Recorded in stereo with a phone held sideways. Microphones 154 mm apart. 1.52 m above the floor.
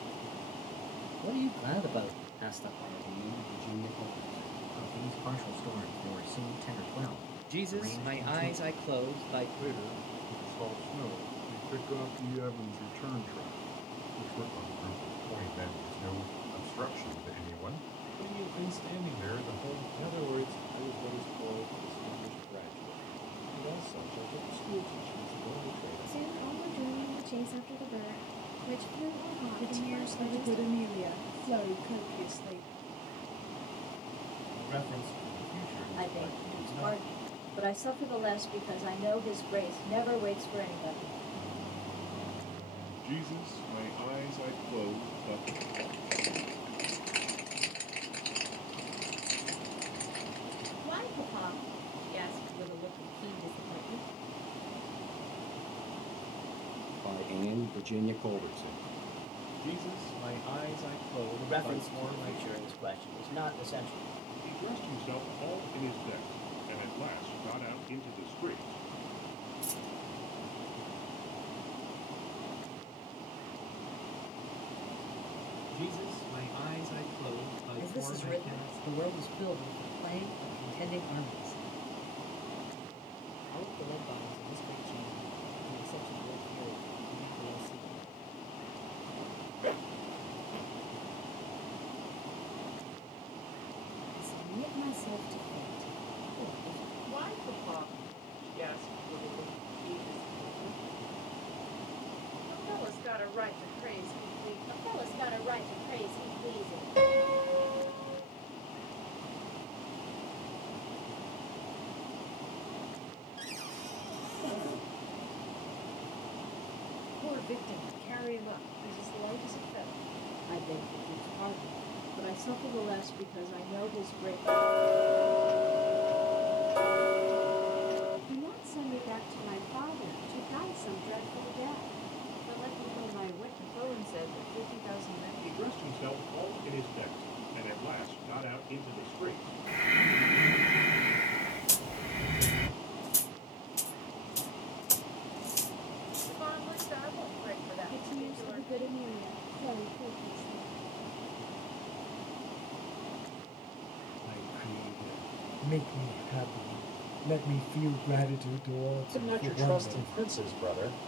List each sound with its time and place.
1.2 s a man speaking: 65° right (ahead or behind), 0.8 m
2.8 s a man speaking: 20° right (ahead or behind), 1.4 m
4.8 s a man speaking: 15° right (ahead or behind), 1.4 m
7.5 s a man speaking: 80° right, 0.6 m
9.6 s a man speaking: 15° right (ahead or behind), 0.8 m
14.6 s a man speaking: 20° left (ahead or behind), 1.5 m
19.9 s a man speaking: 55° right (ahead or behind), 0.7 m
26.1 s a woman speaking: 60° right (ahead or behind), 1.1 m
29.6 s a woman speaking: 65° right (ahead or behind), 1.1 m
34.6 s a man speaking: 65° right (ahead or behind), 2.5 m
36.0 s a woman speaking: 60° right (ahead or behind), 1.9 m
41.4 s a microwave: 60° right (ahead or behind), 0.9 m
43.0 s a man speaking: 70° right (ahead or behind), 0.6 m
45.5 s crushing: 10° left (ahead or behind), 1.4 m
50.8 s a woman speaking: 70° right (ahead or behind), 1.0 m
57.0 s a man speaking: 45° right (ahead or behind), 0.5 m
59.6 s a man speaking: 20° left (ahead or behind), 0.7 m
61.4 s a man speaking: 35° right (ahead or behind), 2 m
64.4 s a man speaking: 50° left (ahead or behind), 0.6 m
69.6 s a dropped coin: 20° right (ahead or behind), 1.7 m
75.7 s a man speaking: 70° right (ahead or behind), 2.5 m
77.8 s a man speaking: 75° left (ahead or behind), 0.9 m
83.5 s a man speaking: 50° left (ahead or behind), 0.5 m
89.2 s a zipper: 50° right (ahead or behind), 0.6 m
94.1 s a woman speaking: 70° right (ahead or behind), 0.9 m
97.1 s a woman speaking: 50° right (ahead or behind), 2.5 m
102.5 s a woman speaking: 75° right (ahead or behind), 1.7 m
104.7 s a woman speaking: 40° right (ahead or behind), 1.2 m
107.0 s a piano: 50° right (ahead or behind), 0.9 m
113.4 s a cupboard door: 50° right (ahead or behind), 1.4 m
117.2 s a woman speaking: 55° left (ahead or behind), 1.1 m
120.5 s a woman speaking: 75° right (ahead or behind), 2 m
124.5 s ticking: 45° right (ahead or behind), 2.5 m
128.3 s a woman speaking: 40° right (ahead or behind), 1.1 m
133.6 s a woman speaking: 50° right (ahead or behind), 2 m
135.4 s a man speaking: 45° right (ahead or behind), 1.0 m
139.7 s breathing: 40° right (ahead or behind), 1.7 m
141.7 s a dropped coin: 20° left (ahead or behind), 1.1 m
146.3 s a woman speaking: 20° right (ahead or behind), 1.2 m
147.9 s a woman speaking: 65° right (ahead or behind), 0.7 m
154.3 s a man speaking: 75° left (ahead or behind), 0.8 m
159.1 s a man speaking: 55° right (ahead or behind), 2 m